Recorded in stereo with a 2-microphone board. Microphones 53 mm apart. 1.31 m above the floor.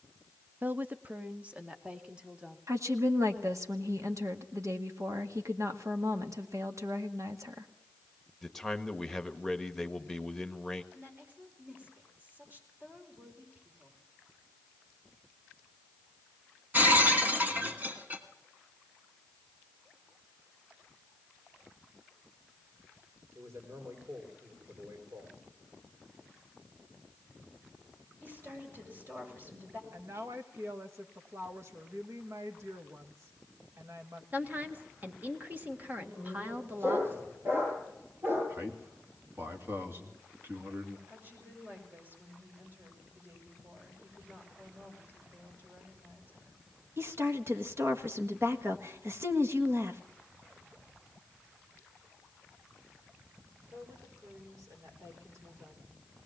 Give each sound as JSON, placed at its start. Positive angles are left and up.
{"t": 0.6, "sound": "a woman speaking", "side_deg": -35, "distance_m": 0.5}
{"t": 2.7, "sound": "a woman speaking", "side_deg": -70, "distance_m": 1.8}
{"t": 8.4, "sound": "a man speaking", "side_deg": 5, "distance_m": 1.5}
{"t": 10.9, "sound": "a woman speaking", "side_deg": -35, "distance_m": 5.0}
{"t": 16.7, "sound": "breaking glass", "side_deg": -35, "distance_m": 1.7}
{"t": 23.4, "sound": "a man speaking", "side_deg": -70, "distance_m": 4.0}
{"t": 28.2, "sound": "a woman speaking", "side_deg": -35, "distance_m": 7.0}
{"t": 29.9, "sound": "a woman speaking", "side_deg": -55, "distance_m": 2.0}
{"t": 34.3, "sound": "a woman speaking", "side_deg": -35, "distance_m": 1.7}
{"t": 36.0, "sound": "a dog barking", "side_deg": -50, "distance_m": 10.0}
{"t": 38.5, "sound": "a man speaking", "side_deg": -45, "distance_m": 3.0}
{"t": 41.1, "sound": "a woman speaking", "side_deg": -35, "distance_m": 7.0}
{"t": 47.0, "sound": "a woman speaking", "side_deg": -50, "distance_m": 1.7}
{"t": 53.7, "sound": "a woman speaking", "side_deg": -65, "distance_m": 5.5}